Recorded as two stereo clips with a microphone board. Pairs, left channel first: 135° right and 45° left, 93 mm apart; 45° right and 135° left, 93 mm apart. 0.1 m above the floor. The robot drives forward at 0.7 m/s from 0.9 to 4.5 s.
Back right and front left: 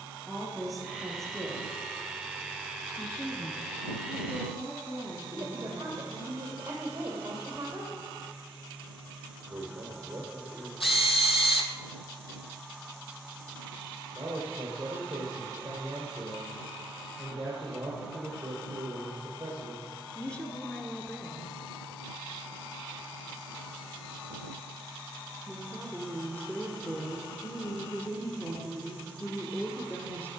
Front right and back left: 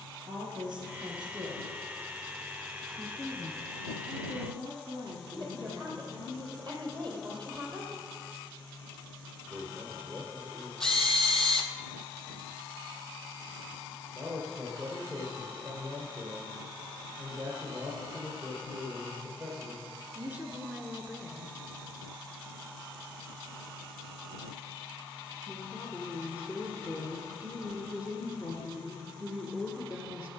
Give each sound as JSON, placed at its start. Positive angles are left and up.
{"t": 0.3, "sound": "a woman speaking", "azimuth_deg": 135, "distance_m": 3.0}
{"t": 3.0, "sound": "a woman speaking", "azimuth_deg": -170, "distance_m": 1.3}
{"t": 5.3, "sound": "a woman speaking", "azimuth_deg": 105, "distance_m": 3.0}
{"t": 9.5, "sound": "a man speaking", "azimuth_deg": 110, "distance_m": 2.5}
{"t": 10.8, "sound": "a drill", "azimuth_deg": -130, "distance_m": 1.4}
{"t": 14.2, "sound": "a man speaking", "azimuth_deg": 105, "distance_m": 3.0}
{"t": 20.1, "sound": "a woman speaking", "azimuth_deg": 170, "distance_m": 1.1}
{"t": 25.5, "sound": "a woman speaking", "azimuth_deg": 175, "distance_m": 1.8}